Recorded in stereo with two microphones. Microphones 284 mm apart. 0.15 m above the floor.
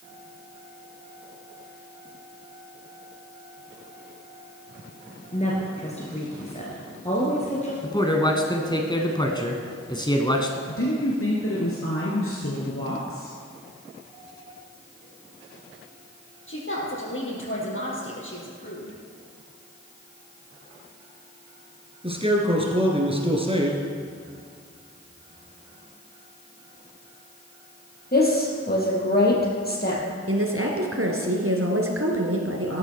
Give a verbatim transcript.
Never trust a breed, he said. Always had... The porter watched them take their departure, as he had watched... Didn't you think that it was I who stole the box? She felt such a leaning towards an honesty that she disapproved. The Scarecrow's clothing is still safe. This was a great step. In this act of courtesy, he is always accompanied by the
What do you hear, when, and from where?
5.3 s a woman speaking: 25° left (ahead or behind), 2.5 m
7.8 s a man speaking: 15° left (ahead or behind), 1.3 m
10.7 s a woman speaking: 55° left (ahead or behind), 2.5 m
16.5 s a woman speaking: 50° left (ahead or behind), 4.5 m
22.0 s a man speaking: 20° right (ahead or behind), 2.5 m
28.1 s a woman speaking: 35° left (ahead or behind), 4.5 m
30.3 s a woman speaking: 55° right (ahead or behind), 2.5 m